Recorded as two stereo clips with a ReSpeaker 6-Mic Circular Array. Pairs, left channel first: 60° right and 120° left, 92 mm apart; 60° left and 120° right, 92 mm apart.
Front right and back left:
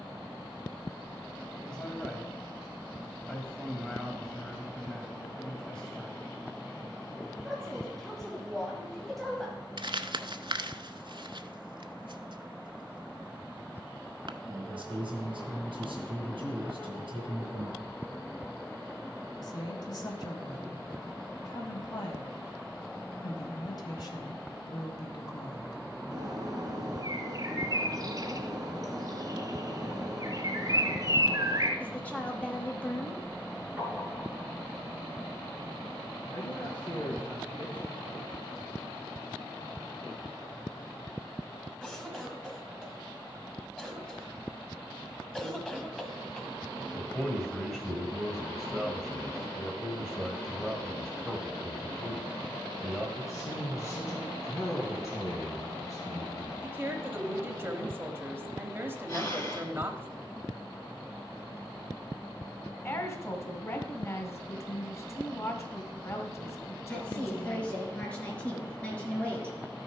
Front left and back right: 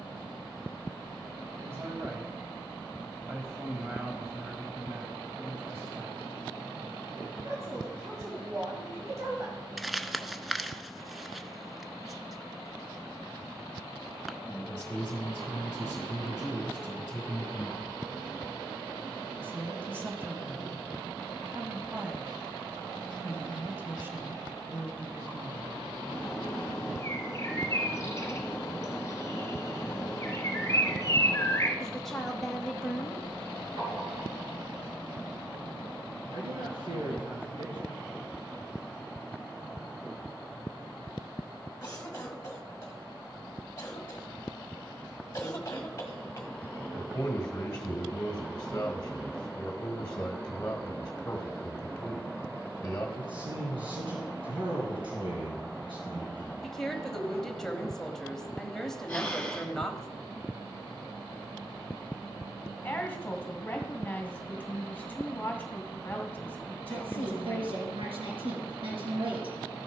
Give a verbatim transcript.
Daisy is going to secure the jewels to be taken with them. Say it to something. Come quiet. An invitation will be required. Is the child badly burned? I do not see her investigation. The point is reached that it was an establishment where oversight cannot be perfectly complete. The optics seems such a terrible trade. He cared for the wounded German soldiers and nursed a network during Nazis. Aristotle recognizes between these two logical relatives. Let's see, Thursday, March nineteenth, nineteen oh eight.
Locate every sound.
1.6 s a man speaking: 130° right, 1.6 m
7.4 s a woman speaking: 145° right, 1.5 m
9.8 s crumpling: 150° left, 0.6 m
14.5 s a man speaking: 135° left, 2.5 m
19.4 s a woman speaking: 60° right, 1.9 m
26.1 s a bird: 105° left, 1.6 m
31.8 s a woman speaking: 25° right, 0.9 m
33.8 s tapping: 165° right, 4.5 m
36.3 s a man speaking: 90° right, 3 m
41.8 s a cough: 15° left, 1.5 m
46.9 s a man speaking: 25° left, 1.5 m
53.2 s a man speaking: 110° right, 2.5 m
56.6 s a woman speaking: 135° left, 1.1 m
59.1 s breathing: 15° right, 2 m
62.8 s a woman speaking: 5° right, 1.7 m
66.9 s a woman speaking: 135° right, 4 m